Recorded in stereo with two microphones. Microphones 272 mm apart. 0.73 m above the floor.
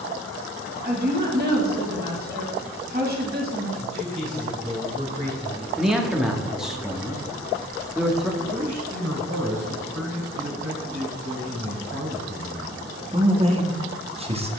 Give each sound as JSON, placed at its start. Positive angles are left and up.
{"t": 0.8, "sound": "a woman speaking", "side_deg": -35, "distance_m": 1.9}
{"t": 3.8, "sound": "a man speaking", "side_deg": -30, "distance_m": 3.0}
{"t": 5.8, "sound": "a man speaking", "side_deg": 0, "distance_m": 1.0}
{"t": 8.4, "sound": "a man speaking", "side_deg": -65, "distance_m": 2.5}
{"t": 13.1, "sound": "a man speaking", "side_deg": -20, "distance_m": 1.0}